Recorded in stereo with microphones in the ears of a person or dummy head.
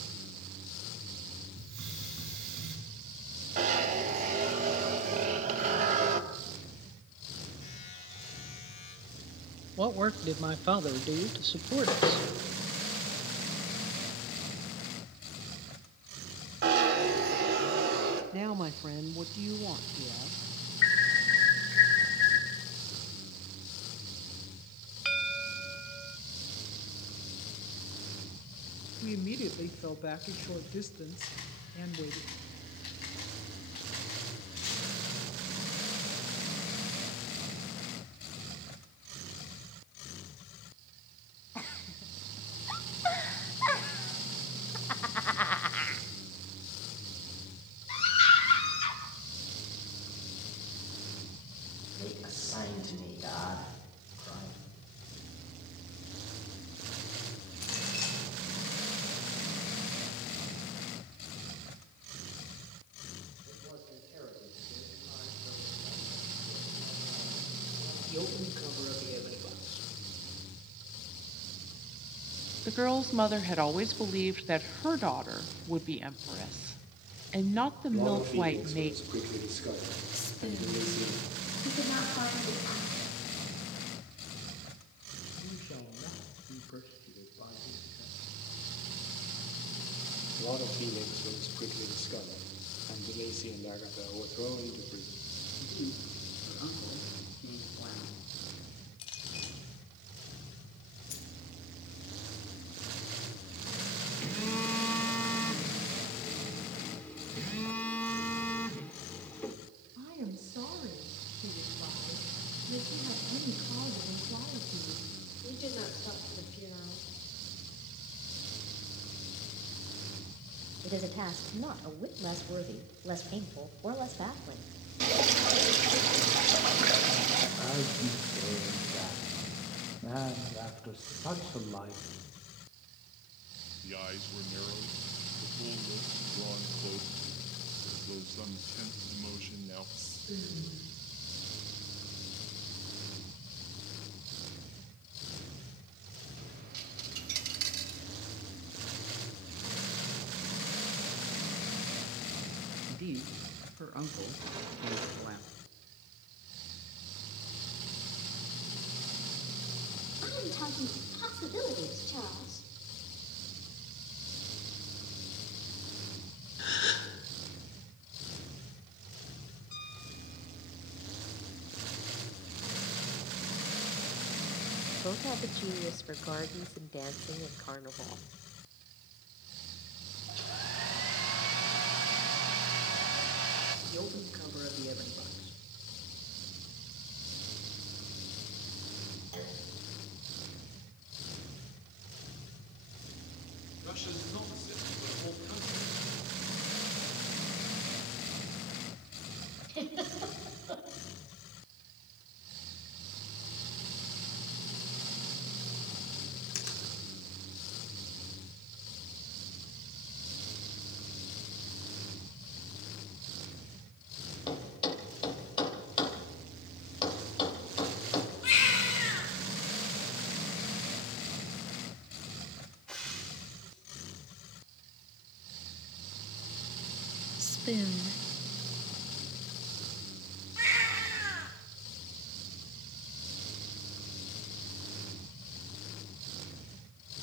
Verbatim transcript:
What work did my father do to support us? Now, my friend, what do you want, he asked. We immediately fell back a short distance and waited. Assigned to me, God, cried. It was an terribly sick time. He opened the cover of the ebony box. The girl's mother had always believed that her daughter would be empress, and not the milk-white maid. Quickly discovered. He could not find the path. You shall not be persecuted by his success. Lord of Felix was quickly discovered, and Delacey and Agatha were thrown into prison. You, her uncle, named Flan. I am sorry. He replied, "Did you have any cause of inquietude? We did not stop for the funeral. It is a task not a whit less worthy, less painful, or less baffling." I keep saying that, and after such a life. The eyes were narrowed, the full lips drawn close, as though some tense emotion now. Indeed, her uncle came to the lamp. I'm talking possibilities, Charles. Both have a genius for gardens and dancing and carnival. He opened the cover of the ebony box. Russia is not a city, but a whole country. Spoon.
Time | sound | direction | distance
1.6 | a hiss | 70° right (ahead or behind) | 8 m
3.6 | a zipper | 40° right (ahead or behind) | 1.4 m
7.6 | a buzzer | 45° left (ahead or behind) | 5 m
9.8 | a man speaking | 25° right (ahead or behind) | 0.6 m
11.9 | a door slam | 25° left (ahead or behind) | 3 m
16.6 | a zipper | 65° right (ahead or behind) | 2.5 m
18.3 | a woman speaking | 35° right (ahead or behind) | 0.6 m
20.8 | an alarm | 85° left | 6.5 m
25.1 | a bell | centre (ahead or behind) | 0.8 m
29.0 | a woman speaking | 45° left (ahead or behind) | 0.8 m
31.2 | a camera shutter | 50° left (ahead or behind) | 4 m
34.6 | tape being pulled | 70° left (ahead or behind) | 5 m
41.5 | a giggle | 10° left (ahead or behind) | 0.7 m
47.9 | a scream | 40° left (ahead or behind) | 4.5 m
52.0 | a man speaking | 15° left (ahead or behind) | 5 m
57.6 | a clink | 50° left (ahead or behind) | 1.9 m
63.5 | a man speaking | 60° right (ahead or behind) | 6 m
68.0 | a man speaking | 35° right (ahead or behind) | 5 m
72.7 | a woman speaking | 5° right (ahead or behind) | 0.7 m
77.9 | a man speaking | 60° right (ahead or behind) | 3 m
80.1 | a woman speaking | 35° left (ahead or behind) | 2.5 m
81.7 | a woman speaking | 40° left (ahead or behind) | 3 m
85.4 | a man speaking | 60° left (ahead or behind) | 1.8 m
90.4 | a man speaking | 35° left (ahead or behind) | 2.5 m
95.6 | a man speaking | 65° left (ahead or behind) | 2.5 m
99.0 | a clink | 35° left (ahead or behind) | 1.7 m
101.1 | a dropped coin | 50° left (ahead or behind) | 1.4 m
104.2 | a phone buzzing | 15° left (ahead or behind) | 2.5 m
110.0 | a woman speaking | 65° right (ahead or behind) | 1.6 m
115.4 | a woman speaking | 35° left (ahead or behind) | 4 m
120.8 | a woman speaking | 30° right (ahead or behind) | 1.3 m
125.0 | dripping | 45° right (ahead or behind) | 2.0 m
127.6 | a man speaking | centre (ahead or behind) | 1.9 m
133.8 | a man speaking | 50° right (ahead or behind) | 1.0 m
139.9 | a woman speaking | 65° right (ahead or behind) | 9.5 m
146.4 | a dropped coin | 55° right (ahead or behind) | 1.5 m
152.9 | a man speaking | 55° right (ahead or behind) | 1.2 m
154.4 | a rattle | 30° right (ahead or behind) | 7.5 m
160.2 | a woman speaking | 25° left (ahead or behind) | 4 m
166.6 | a gasp | 65° left (ahead or behind) | 2 m
169.7 | a piano | 50° left (ahead or behind) | 6.5 m
175.0 | a woman speaking | 25° left (ahead or behind) | 0.7 m
180.3 | a hair dryer | 80° right | 1.5 m
183.9 | a man speaking | 75° right (ahead or behind) | 2 m
189.3 | a clunk | 50° right (ahead or behind) | 4.5 m
193.8 | a man speaking | 85° left | 4.5 m
199.7 | a giggle | 25° right (ahead or behind) | 5.5 m
206.5 | a finger snap | 90° left | 4 m
214.5 | a thud | 30° left (ahead or behind) | 3 m
218.4 | a baby crying | 75° left (ahead or behind) | 4.5 m
222.9 | frying | 5° left (ahead or behind) | 2.5 m
227.4 | a woman speaking | centre (ahead or behind) | 0.6 m
230.6 | a baby crying | 15° right (ahead or behind) | 2.5 m